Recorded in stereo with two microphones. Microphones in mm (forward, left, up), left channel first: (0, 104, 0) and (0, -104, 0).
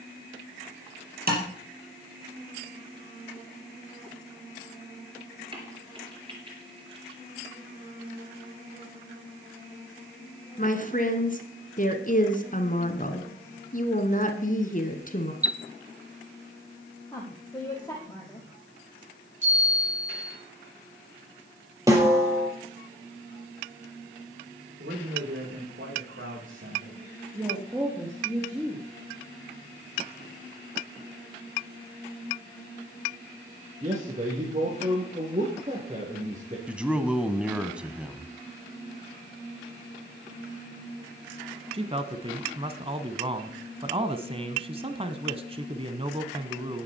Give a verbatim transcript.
My friends, there is a Marbod. You will not be here tomorrow. Ah, so you accept Marbod? Originally there had been quite a crowd assembled. Your overseer Jew. Yesterday he brought home a woodpecker in his beak. He drew a little nearer to him. She felt that they must all be wrong, but all the same, she sometimes wished she could be a noble kangaroo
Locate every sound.
1.3 s tapping: 45° right (ahead or behind), 5 m
5.5 s a crack: 25° right (ahead or behind), 4 m
10.6 s a woman speaking: 40° left (ahead or behind), 1.7 m
15.4 s a chime: 20° left (ahead or behind), 0.9 m
17.1 s a woman speaking: 20° left (ahead or behind), 9 m
19.4 s a bell: 70° right (ahead or behind), 5.5 m
21.9 s a snare drum: 15° right (ahead or behind), 4 m
24.8 s a man speaking: 70° right (ahead or behind), 8.5 m
27.4 s a woman speaking: 15° right (ahead or behind), 3.5 m
33.8 s a man speaking: 30° right (ahead or behind), 3.5 m
36.7 s a man speaking: 5° right (ahead or behind), 1.2 m
41.7 s a man speaking: 25° right (ahead or behind), 1.1 m